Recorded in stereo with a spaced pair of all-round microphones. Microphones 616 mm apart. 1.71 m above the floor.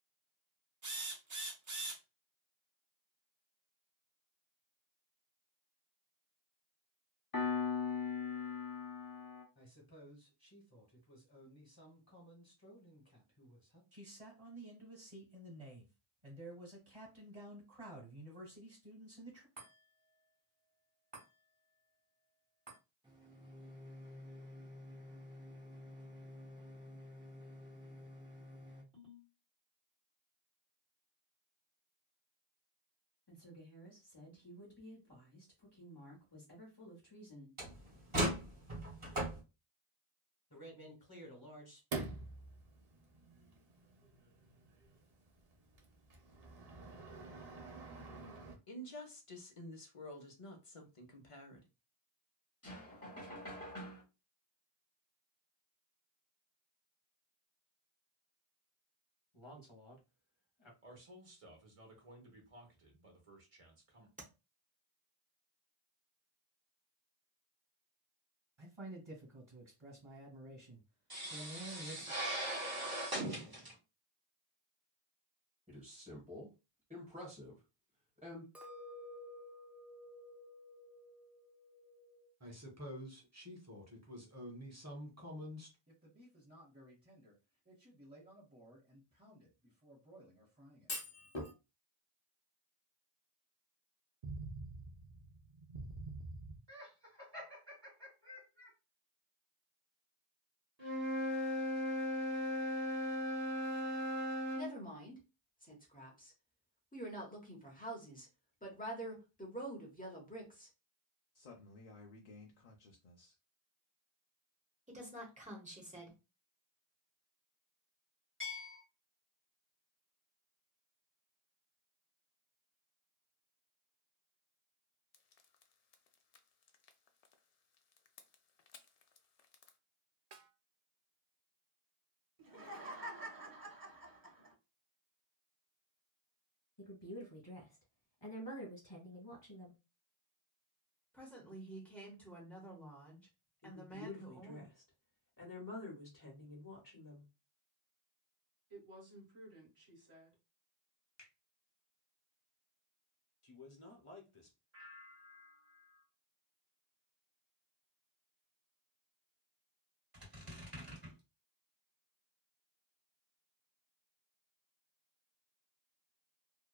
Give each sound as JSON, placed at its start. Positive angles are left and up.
{"t": 0.8, "sound": "a drill", "side_deg": -30, "distance_m": 0.6}
{"t": 7.3, "sound": "a piano", "side_deg": 35, "distance_m": 0.5}
{"t": 9.6, "sound": "a man speaking", "side_deg": 35, "distance_m": 1.3}
{"t": 13.9, "sound": "a man speaking", "side_deg": -70, "distance_m": 1.2}
{"t": 19.6, "sound": "a chime", "side_deg": -45, "distance_m": 1.2}
{"t": 23.0, "sound": "a microwave", "side_deg": -10, "distance_m": 0.9}
{"t": 28.9, "sound": "a ringtone", "side_deg": 10, "distance_m": 1.6}
{"t": 33.3, "sound": "a woman speaking", "side_deg": 40, "distance_m": 1.1}
{"t": 37.6, "sound": "a door slam", "side_deg": -50, "distance_m": 1.6}
{"t": 40.5, "sound": "a man speaking", "side_deg": 35, "distance_m": 1.2}
{"t": 41.9, "sound": "a sliding door", "side_deg": -85, "distance_m": 0.8}
{"t": 48.7, "sound": "a woman speaking", "side_deg": 60, "distance_m": 0.7}
{"t": 52.6, "sound": "knocking", "side_deg": 25, "distance_m": 0.9}
{"t": 59.3, "sound": "a man speaking", "side_deg": 50, "distance_m": 0.9}
{"t": 60.8, "sound": "a man speaking", "side_deg": -60, "distance_m": 1.1}
{"t": 64.2, "sound": "tapping", "side_deg": -15, "distance_m": 0.6}
{"t": 68.6, "sound": "a man speaking", "side_deg": -50, "distance_m": 1.6}
{"t": 71.1, "sound": "a pop", "side_deg": -35, "distance_m": 1.0}
{"t": 75.7, "sound": "a man speaking", "side_deg": -15, "distance_m": 1.2}
{"t": 78.5, "sound": "a clink", "side_deg": 0, "distance_m": 0.6}
{"t": 82.4, "sound": "a man speaking", "side_deg": -25, "distance_m": 0.9}
{"t": 85.9, "sound": "a man speaking", "side_deg": -15, "distance_m": 0.9}
{"t": 90.9, "sound": "a clunk", "side_deg": 50, "distance_m": 0.8}
{"t": 94.2, "sound": "an explosion", "side_deg": -70, "distance_m": 0.6}
{"t": 96.7, "sound": "laughter", "side_deg": -40, "distance_m": 1.7}
{"t": 100.8, "sound": "a flute", "side_deg": -25, "distance_m": 1.6}
{"t": 104.6, "sound": "a woman speaking", "side_deg": 15, "distance_m": 1.0}
{"t": 111.3, "sound": "a man speaking", "side_deg": 85, "distance_m": 0.6}
{"t": 114.9, "sound": "a woman speaking", "side_deg": -10, "distance_m": 1.0}
{"t": 118.4, "sound": "a bell", "side_deg": 20, "distance_m": 1.5}
{"t": 125.1, "sound": "frying", "side_deg": 75, "distance_m": 0.5}
{"t": 130.3, "sound": "a snare drum", "side_deg": -85, "distance_m": 0.6}
{"t": 132.4, "sound": "laughter", "side_deg": -35, "distance_m": 0.7}
{"t": 136.8, "sound": "a woman speaking", "side_deg": 40, "distance_m": 1.5}
{"t": 141.1, "sound": "a woman speaking", "side_deg": 0, "distance_m": 0.9}
{"t": 143.6, "sound": "a woman speaking", "side_deg": 30, "distance_m": 1.3}
{"t": 148.7, "sound": "a woman speaking", "side_deg": -55, "distance_m": 1.6}
{"t": 151.2, "sound": "a finger snap", "side_deg": 45, "distance_m": 0.9}
{"t": 153.4, "sound": "a man speaking", "side_deg": 55, "distance_m": 0.9}
{"t": 154.7, "sound": "a bell", "side_deg": -20, "distance_m": 1.4}
{"t": 160.1, "sound": "a squeak", "side_deg": -35, "distance_m": 1.8}